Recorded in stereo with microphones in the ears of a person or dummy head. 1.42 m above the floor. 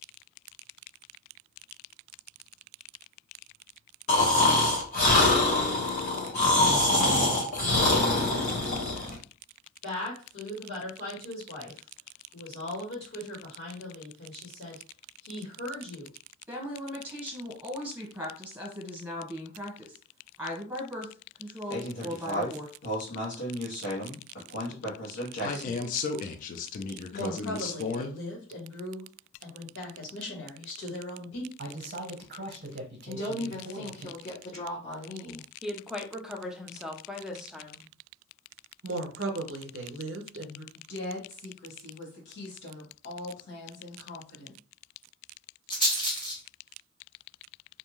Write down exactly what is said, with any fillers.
Back flew the butterfly to his wife, who was all of a twitter behind a leaf, and she said, "He heard you." Family limitation will always be practiced as it is now being practiced, either by birth control or by war. Postmaster in New Salem, appointed by President Jackson. I am so anxious to meet your cousin, Miss Thorne. They lived and grew and went back as missionaries to their own beat. I decided to crush the deputation. Don't even think he'll get the drop on me. He had quite recovered himself by this time. More probably they lived and grew. Dead secrecy was the keystone of all plans in confidence.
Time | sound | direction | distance
4.1 | snoring | 35° left (ahead or behind) | 1.0 m
9.8 | a woman speaking | 50° left (ahead or behind) | 1.5 m
16.5 | a woman speaking | 5° right (ahead or behind) | 1.1 m
21.7 | a man speaking | 60° left (ahead or behind) | 1.1 m
25.4 | a man speaking | 55° left (ahead or behind) | 0.5 m
27.1 | a woman speaking | 80° left | 1.4 m
31.6 | a man speaking | 60° right (ahead or behind) | 1.0 m
33.1 | a woman speaking | 35° left (ahead or behind) | 1.2 m
35.6 | a woman speaking | 5° left (ahead or behind) | 0.6 m
38.8 | a woman speaking | 55° right (ahead or behind) | 0.5 m
40.8 | a woman speaking | 80° left | 1.4 m
45.7 | a rattle | 20° left (ahead or behind) | 0.7 m